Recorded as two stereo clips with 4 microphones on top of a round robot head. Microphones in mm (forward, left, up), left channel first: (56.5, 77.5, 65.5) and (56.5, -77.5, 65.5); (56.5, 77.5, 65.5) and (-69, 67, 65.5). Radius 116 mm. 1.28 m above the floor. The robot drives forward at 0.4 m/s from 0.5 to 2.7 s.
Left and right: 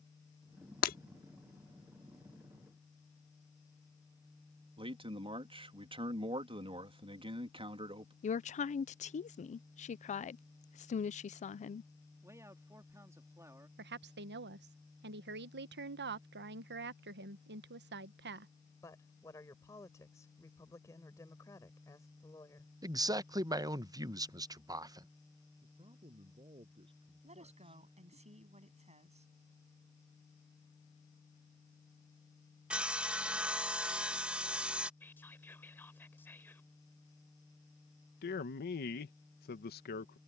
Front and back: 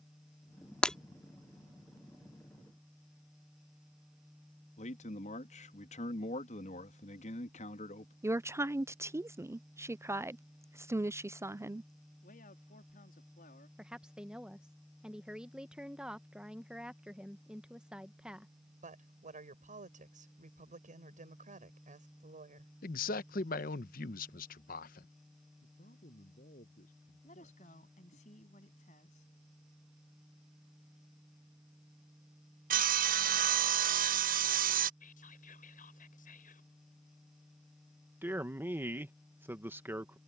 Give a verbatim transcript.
Late in the march, we turned more to the north and again encountered open... "You are trying to tease me," she cried, as soon as she saw him. "Weigh out four pounds of flour." Perhaps they know us, and he hurriedly turned off, drawing her after him into a side path. "But what are your politics, Republican or Democratic?" asked the lawyer. "Exactly my own views, Mister Boffin." "The problem involved is complex. Let us go and see what it says." "Dear me," said the Scarecrow.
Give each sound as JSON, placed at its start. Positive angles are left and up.
{"t": 0.8, "sound": "breaking glass", "azimuth_deg": 85}
{"t": 4.8, "sound": "a man speaking", "azimuth_deg": -35}
{"t": 8.2, "sound": "a woman speaking", "azimuth_deg": 120}
{"t": 12.2, "sound": "a man speaking", "azimuth_deg": -20}
{"t": 13.8, "sound": "a woman speaking", "azimuth_deg": -90}
{"t": 18.8, "sound": "a woman speaking", "azimuth_deg": 165}
{"t": 22.8, "sound": "a man speaking", "azimuth_deg": -25}
{"t": 25.6, "sound": "a man speaking", "azimuth_deg": -35}
{"t": 27.2, "sound": "a woman speaking", "azimuth_deg": -45}
{"t": 32.7, "sound": "sawing", "azimuth_deg": -175}
{"t": 35.0, "sound": "whispering", "azimuth_deg": 15}
{"t": 38.2, "sound": "a man speaking", "azimuth_deg": 110}